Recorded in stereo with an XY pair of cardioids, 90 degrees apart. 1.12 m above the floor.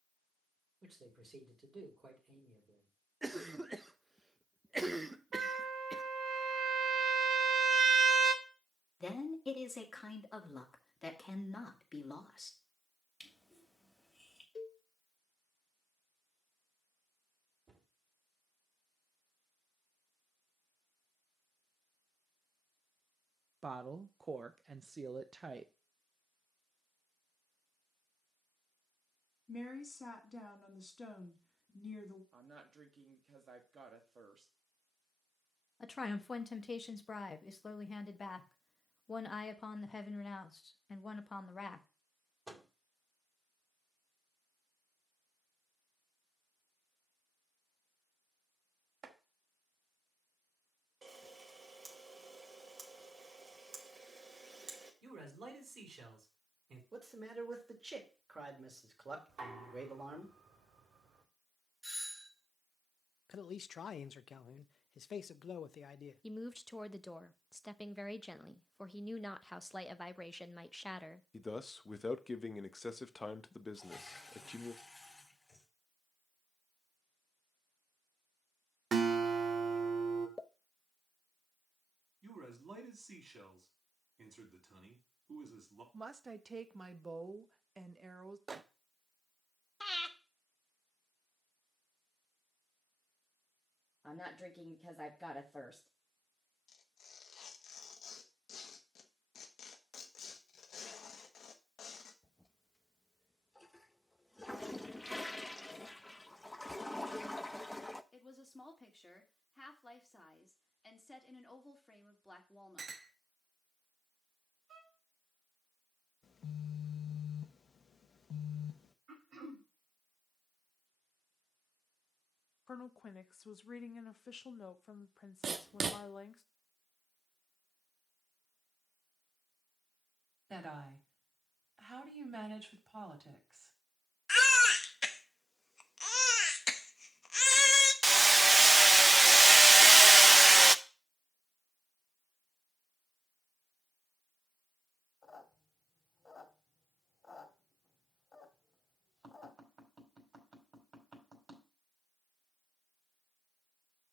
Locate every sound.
0.8 s a man speaking: 45° right, 3 m
3.2 s a cough: 15° right, 1.0 m
5.3 s a trumpet: 65° right, 1.1 m
9.0 s a woman speaking: 25° left, 2 m
13.2 s crushing: 10° left, 2.5 m
14.6 s a cowbell: 35° left, 1.3 m
17.7 s a cupboard door: 55° right, 3 m
23.6 s a woman speaking: 35° right, 0.5 m
29.5 s a woman speaking: 35° left, 2.5 m
32.3 s a woman speaking: 50° right, 2.0 m
35.8 s a woman speaking: 35° left, 1.1 m
42.5 s a microwave: 15° right, 2.5 m
49.0 s chopping: 60° right, 1.2 m
51.0 s a camera shutter: 40° right, 2 m
55.0 s a man speaking: 60° right, 3.5 m
56.9 s a man speaking: 35° right, 2.5 m
59.3 s knocking: 55° right, 3 m
61.8 s a doorbell: 5° right, 2 m
63.3 s a man speaking: 60° left, 0.6 m
66.2 s a woman speaking: 5° left, 0.7 m
71.3 s a man speaking: 25° left, 0.8 m
73.7 s a toilet flushing: 25° left, 3 m
78.9 s a guitar: 50° right, 1.5 m
80.4 s a pop: 15° left, 0.6 m
82.2 s a man speaking: 50° right, 3 m
85.9 s a woman speaking: 35° right, 1.0 m
88.5 s a microwave: 40° right, 0.7 m
89.8 s breathing: 5° left, 1.1 m
94.0 s a woman speaking: 5° left, 1.6 m
96.7 s tearing paper: 70° left, 1.2 m
102.2 s a toilet flushing: 10° left, 0.6 m
108.1 s a woman speaking: 15° left, 2.5 m
112.8 s a clink: 50° right, 1.3 m
114.7 s a violin: 60° right, 3 m
116.2 s a phone buzzing: 55° left, 1.1 m
119.1 s throat clearing: 70° right, 2.5 m
122.7 s a woman speaking: 50° left, 0.8 m
125.4 s writing: 60° right, 1.2 m
130.5 s a woman speaking: 30° right, 2.5 m
134.3 s a baby crying: 20° left, 0.9 m
138.0 s hammering: 20° right, 0.5 m
145.2 s a squeak: 35° left, 2 m
149.2 s tapping: 35° right, 2.5 m